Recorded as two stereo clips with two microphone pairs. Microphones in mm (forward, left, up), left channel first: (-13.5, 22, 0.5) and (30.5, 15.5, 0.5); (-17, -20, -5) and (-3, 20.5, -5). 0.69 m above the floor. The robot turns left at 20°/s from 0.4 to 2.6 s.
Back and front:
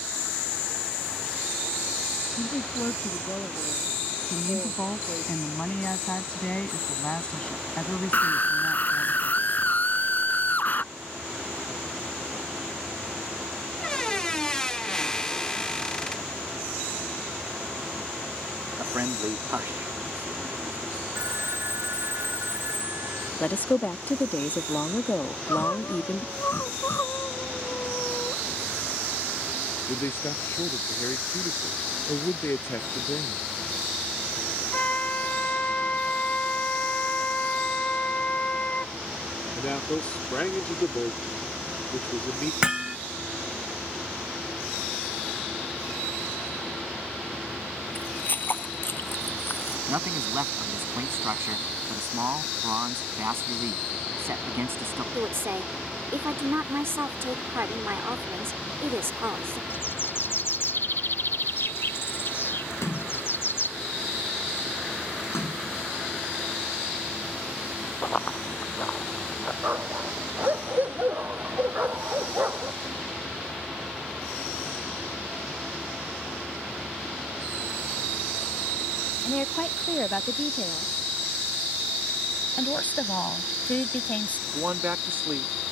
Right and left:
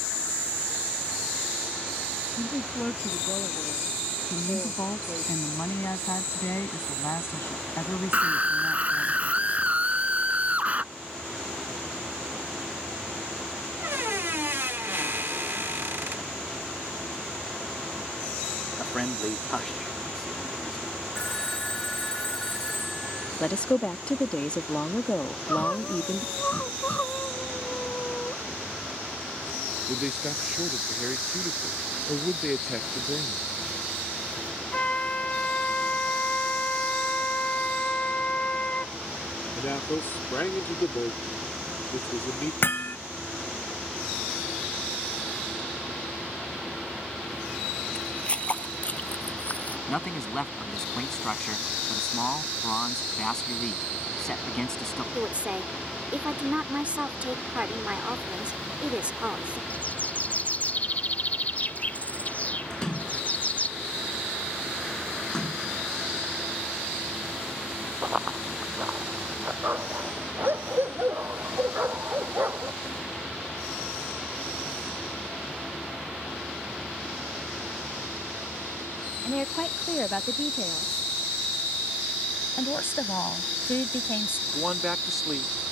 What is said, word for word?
People float to the Delaware. She needs a boat, and the money I've had today is the last I should ever receive from that boat. A friendly hush. Let us go back to the days of long ago, long even... Would they stop short at the hairy cuticle, or would they attack the brain? And Athos sprang into the boat, which was immediately... Nothing is left of this quaint structure but a small, bronze bas-relief set against a stone. Who would say, if I do not myself take part in my offerings, it is false. And they are quite clear about the details. And worst of all, food became... Go on back to sleep.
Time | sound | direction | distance
2.4 | a woman speaking | 175° right | ?
4.3 | a woman speaking | 125° right | ?
8.1 | a scream | 125° left | ?
13.8 | a squeak | 95° left | ?
18.8 | a man speaking | 30° right | ?
21.1 | a phone ringing | 30° right | ?
23.4 | a woman speaking | 160° right | ?
25.2 | crying | 165° right | ?
29.9 | a man speaking | 150° left | ?
34.7 | a flute | 150° right | ?
39.5 | a man speaking | 135° right | ?
42.6 | hammering | 80° right | ?
48.0 | footsteps | 170° right | ?
49.9 | a man speaking | 35° right | ?
55.1 | a woman speaking | 10° left | ?
59.7 | a bird | 160° right | ?
62.7 | a splash | 175° left | ?
68.0 | running footsteps | 125° left | ?
69.6 | a dog barking | 40° left | ?
79.2 | a woman speaking | 160° right | ?
82.6 | a woman speaking | 135° right | ?
84.5 | a man speaking | 15° right | ?